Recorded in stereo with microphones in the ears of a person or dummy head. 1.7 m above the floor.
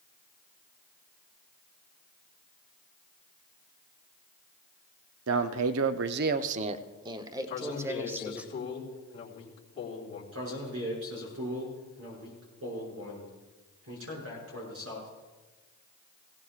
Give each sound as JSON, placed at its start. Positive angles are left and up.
{"t": 5.3, "sound": "a man speaking", "side_deg": -70, "distance_m": 0.6}
{"t": 7.5, "sound": "a man speaking", "side_deg": 35, "distance_m": 4.0}
{"t": 10.3, "sound": "a man speaking", "side_deg": -80, "distance_m": 6.0}